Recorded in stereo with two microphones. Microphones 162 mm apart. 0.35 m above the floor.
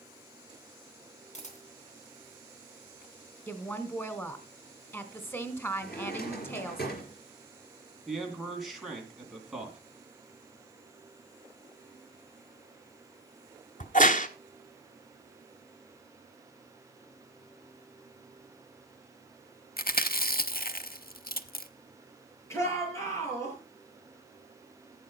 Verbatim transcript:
Give one boil up, at the same time adding the tails. The Emperor shrank at the thought.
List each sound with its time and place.
1.3 s a camera shutter: 45° left (ahead or behind), 3 m
3.5 s a woman speaking: 15° left (ahead or behind), 1.3 m
5.8 s a drawer: 80° left, 3.5 m
8.1 s a man speaking: centre (ahead or behind), 3 m
13.8 s a crack: 55° left (ahead or behind), 0.9 m
19.8 s chewing: 70° left (ahead or behind), 0.7 m
22.5 s a shout: 15° left (ahead or behind), 7 m